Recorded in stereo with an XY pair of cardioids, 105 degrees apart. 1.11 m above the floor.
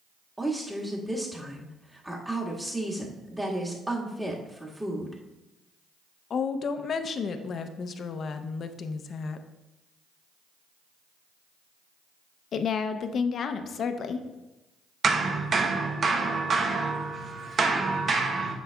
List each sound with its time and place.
0.4 s a woman speaking: 15° right, 1.8 m
6.3 s a woman speaking: 50° left, 0.6 m
12.5 s a woman speaking: 55° left, 0.6 m
15.0 s hammering: 40° right, 0.9 m